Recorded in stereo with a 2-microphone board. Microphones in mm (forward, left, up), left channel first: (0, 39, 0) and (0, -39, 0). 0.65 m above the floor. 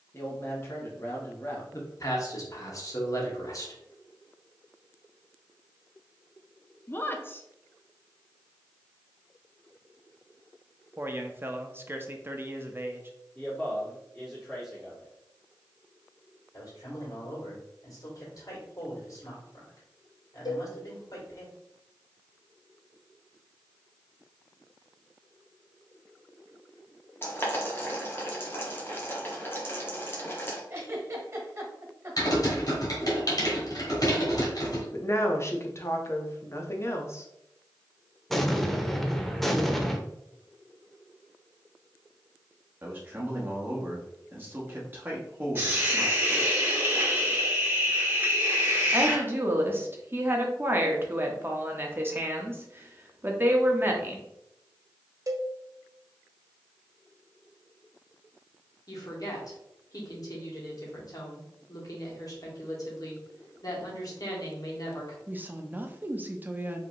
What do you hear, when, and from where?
0.1 s a man speaking: 35° left (ahead or behind), 1.4 m
1.7 s a man speaking: 45° left (ahead or behind), 1.2 m
6.9 s a woman speaking: 30° left (ahead or behind), 0.5 m
11.0 s a man speaking: 30° right (ahead or behind), 0.6 m
13.3 s a man speaking: centre (ahead or behind), 2.5 m
16.5 s a man speaking: 45° left (ahead or behind), 2.5 m
20.4 s a cowbell: 60° left (ahead or behind), 0.6 m
27.2 s boiling: 30° left (ahead or behind), 1.1 m
30.7 s a giggle: 30° right (ahead or behind), 1.2 m
32.2 s typing on a keyboard: 50° left (ahead or behind), 1.7 m
34.9 s a woman speaking: 35° left (ahead or behind), 0.7 m
38.3 s an explosion: centre (ahead or behind), 0.6 m
42.8 s a man speaking: 25° right (ahead or behind), 1.0 m
45.5 s a hiss: 25° right (ahead or behind), 1.1 m
48.9 s a woman speaking: 30° right (ahead or behind), 0.9 m
55.3 s a cowbell: 45° right (ahead or behind), 0.6 m
58.9 s a woman speaking: 50° left (ahead or behind), 1.6 m
65.3 s a woman speaking: 25° right (ahead or behind), 0.5 m